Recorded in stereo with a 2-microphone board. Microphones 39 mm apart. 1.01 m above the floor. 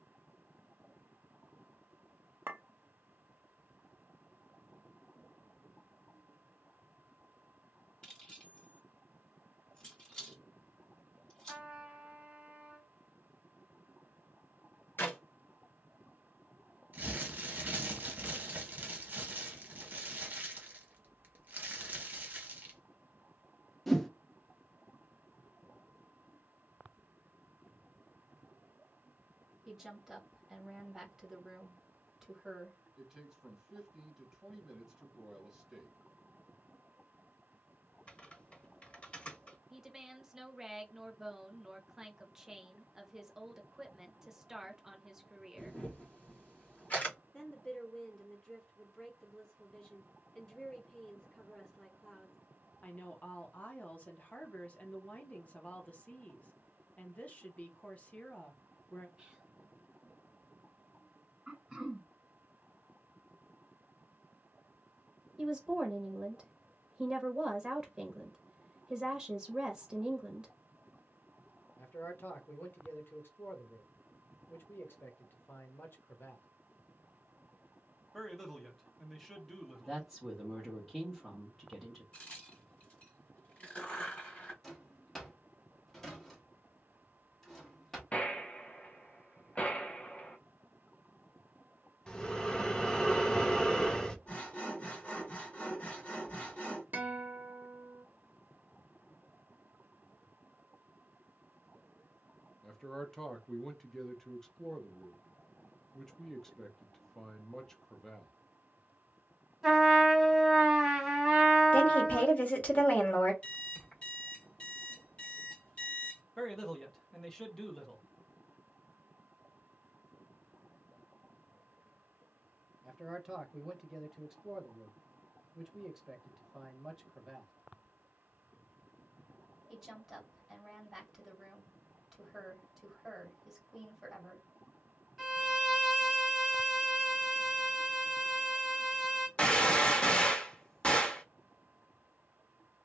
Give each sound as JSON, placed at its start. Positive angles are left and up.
{"t": 2.5, "sound": "a clink", "side_deg": -65, "distance_m": 0.6}
{"t": 8.0, "sound": "keys jangling", "side_deg": 25, "distance_m": 1.7}
{"t": 11.5, "sound": "a trumpet", "side_deg": -30, "distance_m": 1.3}
{"t": 15.0, "sound": "a clap", "side_deg": 70, "distance_m": 1.0}
{"t": 16.9, "sound": "crumpling", "side_deg": -50, "distance_m": 1.3}
{"t": 23.9, "sound": "a whoosh", "side_deg": 5, "distance_m": 0.6}
{"t": 29.6, "sound": "a woman speaking", "side_deg": -10, "distance_m": 1.8}
{"t": 33.0, "sound": "a man speaking", "side_deg": -5, "distance_m": 1.9}
{"t": 38.1, "sound": "typing on a keyboard", "side_deg": 30, "distance_m": 1.1}
{"t": 39.7, "sound": "a woman speaking", "side_deg": -10, "distance_m": 0.8}
{"t": 45.6, "sound": "a camera shutter", "side_deg": 40, "distance_m": 1.3}
{"t": 47.3, "sound": "a woman speaking", "side_deg": 15, "distance_m": 1.5}
{"t": 52.8, "sound": "a woman speaking", "side_deg": 40, "distance_m": 0.9}
{"t": 59.2, "sound": "whispering", "side_deg": -15, "distance_m": 1.0}
{"t": 61.5, "sound": "throat clearing", "side_deg": -10, "distance_m": 2.0}
{"t": 65.4, "sound": "a woman speaking", "side_deg": -20, "distance_m": 0.7}
{"t": 71.8, "sound": "a man speaking", "side_deg": 70, "distance_m": 0.9}
{"t": 78.1, "sound": "a man speaking", "side_deg": 5, "distance_m": 1.2}
{"t": 79.8, "sound": "a woman speaking", "side_deg": 5, "distance_m": 1.4}
{"t": 82.1, "sound": "a crack", "side_deg": 35, "distance_m": 1.5}
{"t": 84.6, "sound": "a drawer", "side_deg": 10, "distance_m": 1.3}
{"t": 88.1, "sound": "a gunshot", "side_deg": 35, "distance_m": 0.8}
{"t": 92.1, "sound": "breathing", "side_deg": 20, "distance_m": 0.5}
{"t": 94.3, "sound": "sawing", "side_deg": 35, "distance_m": 1.6}
{"t": 96.9, "sound": "a guitar", "side_deg": -55, "distance_m": 0.9}
{"t": 102.6, "sound": "a man speaking", "side_deg": 10, "distance_m": 0.7}
{"t": 109.6, "sound": "a trumpet", "side_deg": -10, "distance_m": 1.0}
{"t": 111.7, "sound": "a woman speaking", "side_deg": 40, "distance_m": 1.4}
{"t": 113.4, "sound": "an alarm clock", "side_deg": 30, "distance_m": 1.3}
{"t": 116.4, "sound": "a man speaking", "side_deg": 15, "distance_m": 0.9}
{"t": 122.8, "sound": "a man speaking", "side_deg": -10, "distance_m": 0.8}
{"t": 129.7, "sound": "a woman speaking", "side_deg": -5, "distance_m": 1.8}
{"t": 135.2, "sound": "a violin", "side_deg": -5, "distance_m": 1.9}
{"t": 139.4, "sound": "a gunshot", "side_deg": 30, "distance_m": 0.7}